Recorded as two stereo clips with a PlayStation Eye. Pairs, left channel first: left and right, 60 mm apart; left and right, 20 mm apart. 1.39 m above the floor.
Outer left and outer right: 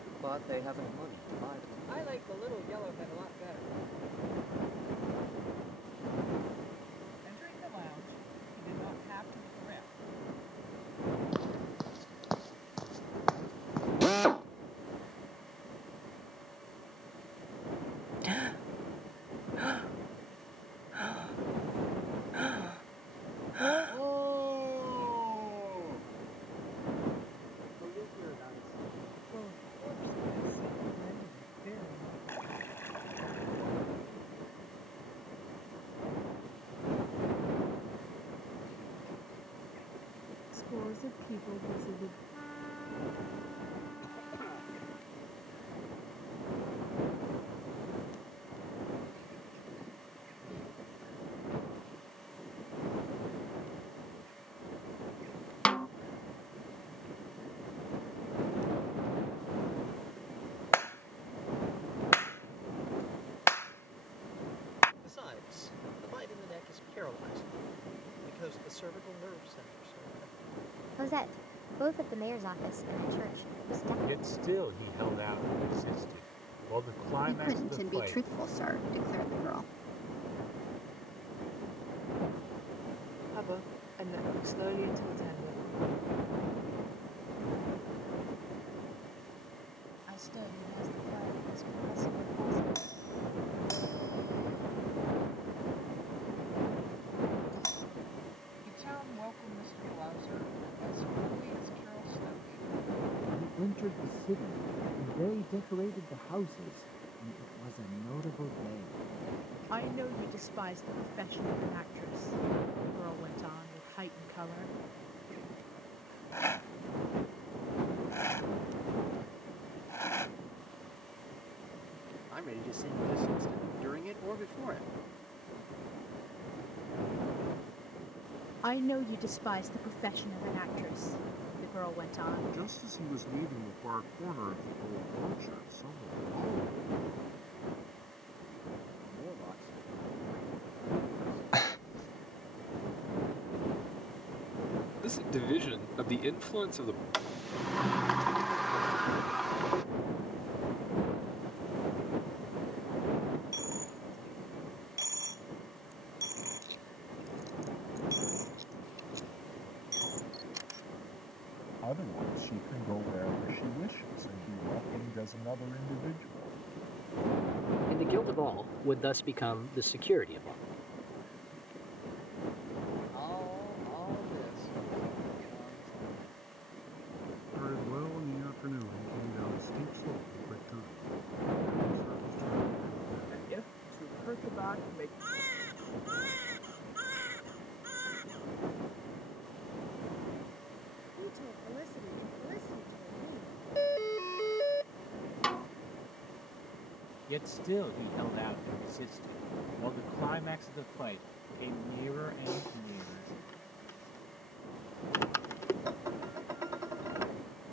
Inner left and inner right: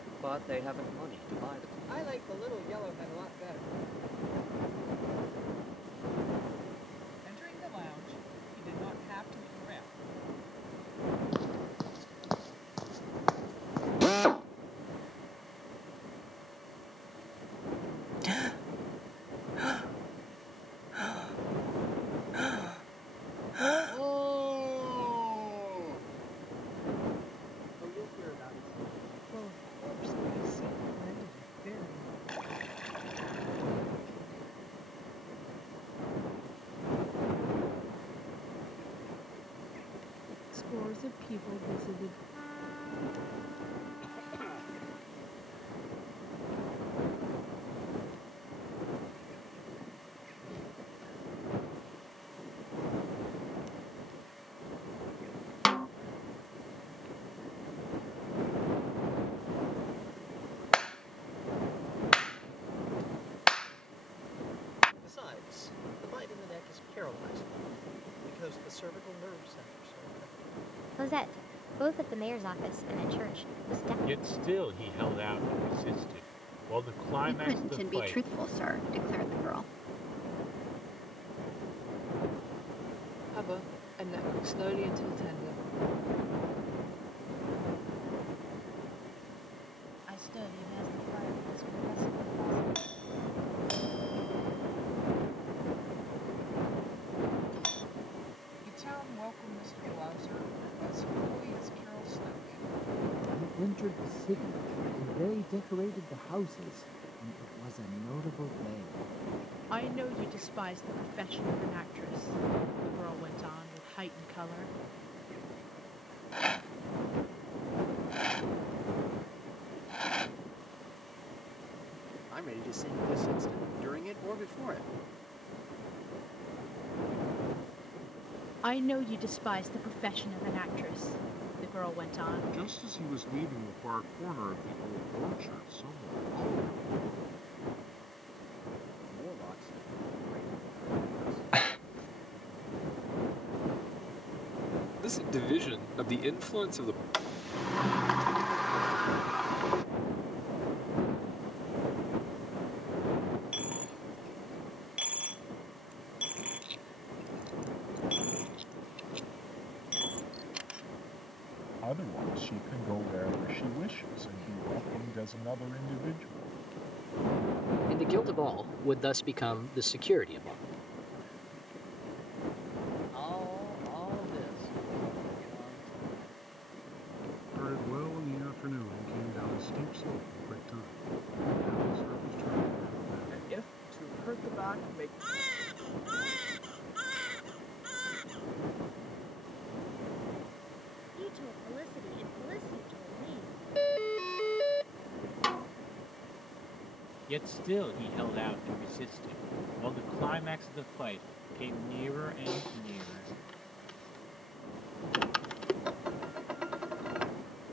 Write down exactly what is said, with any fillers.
But they haven't money to buy them. I like the little yellowhead a lot better. Entering the lounge, he did not have to look around. Scores of people visited. Besides, the bite in the neck is paralyzing because the cervical nerve centers are affected. Rosette, both at the mayor's office and at church, was definitely... Yet still he held out and persisted, while the climax of the fight... Be prince and be truthful, sir, declared the girl. Hover, and neck slowly until tender. I stood even as the fire was compressively falling. The town welcomed Mister Wowzer as fully as Carol Stokely. He entered the city, and they decorated the houses, and it was a notable day. I know you despise the profession of an actress, the girl went on with heightened color. I'm ready to sing this instant, during it or before it. I know you despise the profession of an actress, the girl went on. Just as he was leaving the far corner of the old orchard, someone followed him. Morlocks. This division of the influence of the... Otherwise, she can go wherever she wishes and be welcomed as another individual. And the Guild of All would thus become the security of all. All, all this. Started well in the afternoon and came down a steep slope in quick time. And if to hurt the back make... Felicity, and Felicity told me. Yet still he held out and resisted, while the climax of the fight came nearer and nearer.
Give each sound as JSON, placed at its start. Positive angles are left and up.
{"t": 0.2, "sound": "a man speaking", "side_deg": -80}
{"t": 1.9, "sound": "a woman speaking", "side_deg": -30}
{"t": 7.2, "sound": "a woman speaking", "side_deg": -40}
{"t": 11.3, "sound": "footsteps", "side_deg": -10}
{"t": 14.0, "sound": "a drill", "side_deg": 0}
{"t": 18.2, "sound": "a gasp", "side_deg": -25}
{"t": 23.9, "sound": "a shout", "side_deg": -45}
{"t": 27.8, "sound": "a man speaking", "side_deg": -70}
{"t": 29.3, "sound": "a woman speaking", "side_deg": 35}
{"t": 32.3, "sound": "a splash", "side_deg": 40}
{"t": 40.5, "sound": "a woman speaking", "side_deg": 45}
{"t": 42.3, "sound": "a flute", "side_deg": 10}
{"t": 44.0, "sound": "a cough", "side_deg": 80}
{"t": 50.4, "sound": "a whoosh", "side_deg": -20}
{"t": 55.6, "sound": "a snare drum", "side_deg": 20}
{"t": 60.7, "sound": "a clap", "side_deg": 45}
{"t": 65.0, "sound": "a man speaking", "side_deg": -5}
{"t": 71.0, "sound": "a woman speaking", "side_deg": -55}
{"t": 74.0, "sound": "a man speaking", "side_deg": -75}
{"t": 77.3, "sound": "a woman speaking", "side_deg": 75}
{"t": 83.3, "sound": "a woman speaking", "side_deg": -50}
{"t": 90.1, "sound": "a woman speaking", "side_deg": -75}
{"t": 92.8, "sound": "a doorbell", "side_deg": 70}
{"t": 98.7, "sound": "a woman speaking", "side_deg": -25}
{"t": 103.2, "sound": "a man speaking", "side_deg": 35}
{"t": 109.7, "sound": "a woman speaking", "side_deg": -50}
{"t": 116.3, "sound": "a rattle", "side_deg": 50}
{"t": 122.3, "sound": "a man speaking", "side_deg": -20}
{"t": 128.6, "sound": "a woman speaking", "side_deg": 65}
{"t": 132.5, "sound": "a man speaking", "side_deg": -60}
{"t": 139.1, "sound": "a man speaking", "side_deg": -45}
{"t": 141.5, "sound": "breathing", "side_deg": 80}
{"t": 145.0, "sound": "a man speaking", "side_deg": 20}
{"t": 147.1, "sound": "a sliding door", "side_deg": 0}
{"t": 153.5, "sound": "a dropped coin", "side_deg": -70}
{"t": 160.3, "sound": "a camera shutter", "side_deg": -75}
{"t": 161.8, "sound": "a man speaking", "side_deg": 50}
{"t": 167.9, "sound": "a man speaking", "side_deg": 35}
{"t": 173.1, "sound": "a man speaking", "side_deg": 75}
{"t": 177.6, "sound": "a man speaking", "side_deg": -50}
{"t": 183.3, "sound": "a woman speaking", "side_deg": 40}
{"t": 185.2, "sound": "a baby crying", "side_deg": -40}
{"t": 191.2, "sound": "a woman speaking", "side_deg": -60}
{"t": 193.8, "sound": "a doorbell", "side_deg": 55}
{"t": 195.4, "sound": "a snare drum", "side_deg": 15}
{"t": 197.3, "sound": "a man speaking", "side_deg": 70}
{"t": 202.5, "sound": "typing on a keyboard", "side_deg": 50}
{"t": 205.8, "sound": "dishes clattering", "side_deg": -60}